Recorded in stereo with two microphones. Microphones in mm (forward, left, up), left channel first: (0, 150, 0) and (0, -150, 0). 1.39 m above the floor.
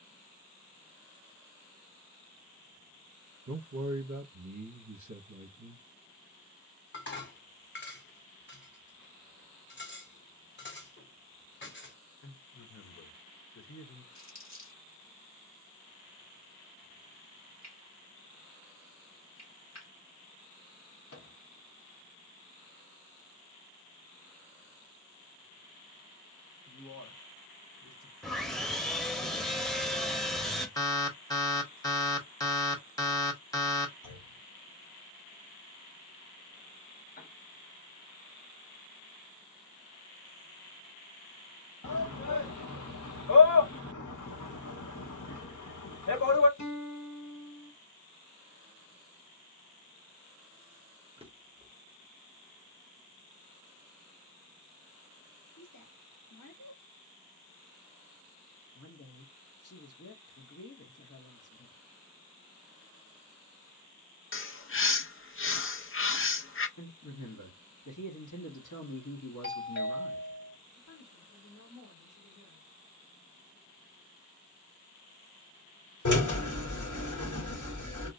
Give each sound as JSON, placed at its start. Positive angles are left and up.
{"t": 3.5, "sound": "a man speaking", "side_deg": -70, "distance_m": 0.6}
{"t": 6.9, "sound": "dishes clattering", "side_deg": 40, "distance_m": 1.1}
{"t": 12.2, "sound": "a man speaking", "side_deg": 45, "distance_m": 0.7}
{"t": 14.2, "sound": "crumpling", "side_deg": 65, "distance_m": 2.0}
{"t": 17.6, "sound": "cutlery clinking", "side_deg": 60, "distance_m": 3.5}
{"t": 21.1, "sound": "a microwave", "side_deg": 50, "distance_m": 1.0}
{"t": 26.7, "sound": "a man speaking", "side_deg": 80, "distance_m": 1.3}
{"t": 28.2, "sound": "sawing", "side_deg": 0, "distance_m": 1.0}
{"t": 30.8, "sound": "an alarm", "side_deg": 10, "distance_m": 1.0}
{"t": 34.0, "sound": "a clunk", "side_deg": 85, "distance_m": 3.0}
{"t": 37.2, "sound": "a piano", "side_deg": 30, "distance_m": 0.8}
{"t": 41.8, "sound": "a shout", "side_deg": 75, "distance_m": 1.0}
{"t": 46.6, "sound": "a guitar", "side_deg": 70, "distance_m": 0.9}
{"t": 51.2, "sound": "a drawer", "side_deg": -20, "distance_m": 1.1}
{"t": 55.6, "sound": "a woman speaking", "side_deg": 75, "distance_m": 1.3}
{"t": 58.8, "sound": "a woman speaking", "side_deg": 55, "distance_m": 0.9}
{"t": 64.3, "sound": "a bird", "side_deg": 45, "distance_m": 0.5}
{"t": 66.8, "sound": "a man speaking", "side_deg": 75, "distance_m": 1.1}
{"t": 69.4, "sound": "a doorbell", "side_deg": 60, "distance_m": 1.8}
{"t": 70.8, "sound": "a woman speaking", "side_deg": 65, "distance_m": 2.0}
{"t": 76.0, "sound": "a drill", "side_deg": 75, "distance_m": 3.0}